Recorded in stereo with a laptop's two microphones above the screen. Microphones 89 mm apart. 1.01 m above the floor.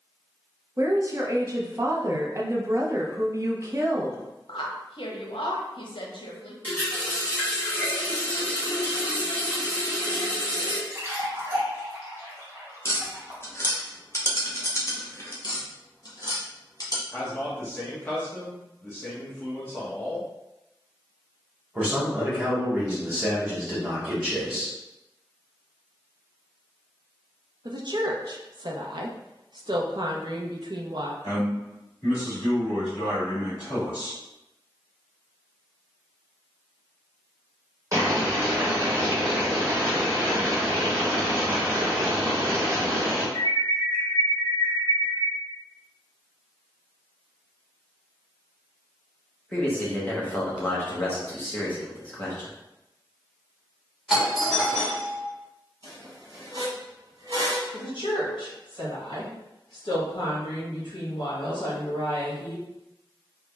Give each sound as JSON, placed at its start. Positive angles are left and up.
{"t": 0.8, "sound": "a woman speaking", "side_deg": -35, "distance_m": 0.7}
{"t": 4.5, "sound": "a woman speaking", "side_deg": 70, "distance_m": 0.9}
{"t": 6.6, "sound": "a running tap", "side_deg": 15, "distance_m": 0.9}
{"t": 10.9, "sound": "a splash", "side_deg": -30, "distance_m": 0.8}
{"t": 12.8, "sound": "tapping", "side_deg": 30, "distance_m": 0.7}
{"t": 15.4, "sound": "tapping", "side_deg": 50, "distance_m": 1.3}
{"t": 17.1, "sound": "a man speaking", "side_deg": 20, "distance_m": 0.8}
{"t": 21.8, "sound": "a man speaking", "side_deg": -15, "distance_m": 1.3}
{"t": 27.6, "sound": "a woman speaking", "side_deg": -55, "distance_m": 0.6}
{"t": 31.2, "sound": "a man speaking", "side_deg": 40, "distance_m": 1.6}
{"t": 37.9, "sound": "boiling", "side_deg": -35, "distance_m": 1.2}
{"t": 43.4, "sound": "an alarm", "side_deg": 35, "distance_m": 0.9}
{"t": 49.5, "sound": "a man speaking", "side_deg": 20, "distance_m": 0.7}
{"t": 54.1, "sound": "a doorbell", "side_deg": -5, "distance_m": 1.2}
{"t": 55.8, "sound": "a squeak", "side_deg": -50, "distance_m": 1.2}
{"t": 57.7, "sound": "a woman speaking", "side_deg": 65, "distance_m": 1.3}